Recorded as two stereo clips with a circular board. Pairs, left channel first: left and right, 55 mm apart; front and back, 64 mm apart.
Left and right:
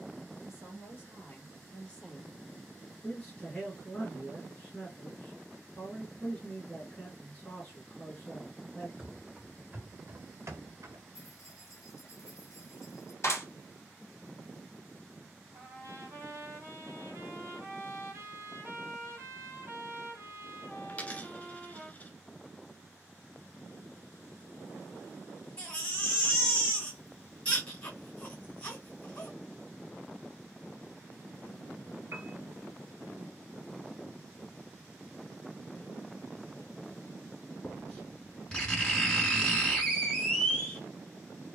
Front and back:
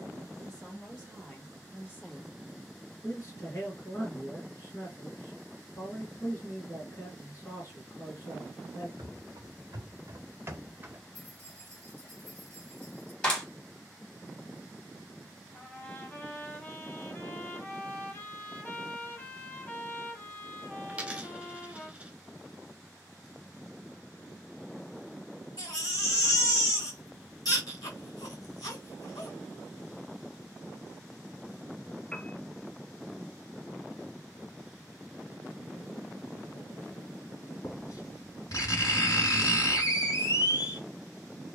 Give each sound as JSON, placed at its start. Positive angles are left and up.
{"t": 0.4, "sound": "a woman speaking", "azimuth_deg": 65, "distance_m": 2.5}
{"t": 3.0, "sound": "a man speaking", "azimuth_deg": 15, "distance_m": 1.6}
{"t": 9.0, "sound": "running footsteps", "azimuth_deg": -165, "distance_m": 1.4}
{"t": 11.2, "sound": "keys jangling", "azimuth_deg": 60, "distance_m": 2.0}
{"t": 13.2, "sound": "a clap", "azimuth_deg": 65, "distance_m": 2.5}
{"t": 15.5, "sound": "a trumpet", "azimuth_deg": -60, "distance_m": 1.4}
{"t": 20.9, "sound": "a dropped coin", "azimuth_deg": 125, "distance_m": 0.8}
{"t": 25.6, "sound": "a baby crying", "azimuth_deg": 25, "distance_m": 2.5}
{"t": 32.1, "sound": "a piano", "azimuth_deg": -75, "distance_m": 0.5}
{"t": 37.6, "sound": "writing", "azimuth_deg": 20, "distance_m": 3.0}